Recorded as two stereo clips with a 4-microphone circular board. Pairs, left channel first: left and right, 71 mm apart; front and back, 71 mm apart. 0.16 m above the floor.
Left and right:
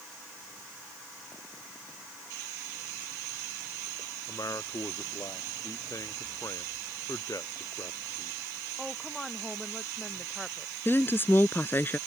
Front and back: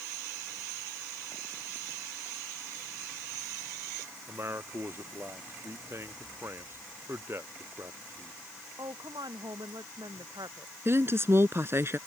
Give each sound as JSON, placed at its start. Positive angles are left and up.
{"t": 4.3, "sound": "a man speaking", "azimuth_deg": 130}
{"t": 8.8, "sound": "a woman speaking", "azimuth_deg": 180}
{"t": 10.8, "sound": "a woman speaking", "azimuth_deg": 140}